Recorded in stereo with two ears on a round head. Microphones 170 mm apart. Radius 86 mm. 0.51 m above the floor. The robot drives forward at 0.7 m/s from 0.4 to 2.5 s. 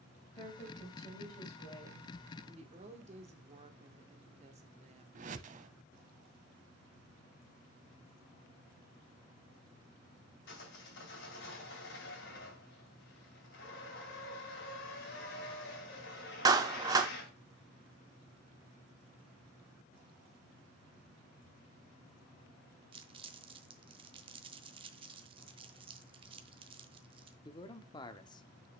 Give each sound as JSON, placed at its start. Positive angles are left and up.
{"t": 0.4, "sound": "a woman speaking", "side_deg": 15, "distance_m": 3.5}
{"t": 2.5, "sound": "a woman speaking", "side_deg": -35, "distance_m": 1.4}
{"t": 5.2, "sound": "a whoosh", "side_deg": -40, "distance_m": 0.6}
{"t": 10.5, "sound": "sawing", "side_deg": 65, "distance_m": 2.5}
{"t": 16.4, "sound": "a clap", "side_deg": -20, "distance_m": 0.8}
{"t": 22.9, "sound": "crumpling", "side_deg": -30, "distance_m": 0.9}
{"t": 27.4, "sound": "a man speaking", "side_deg": 20, "distance_m": 0.7}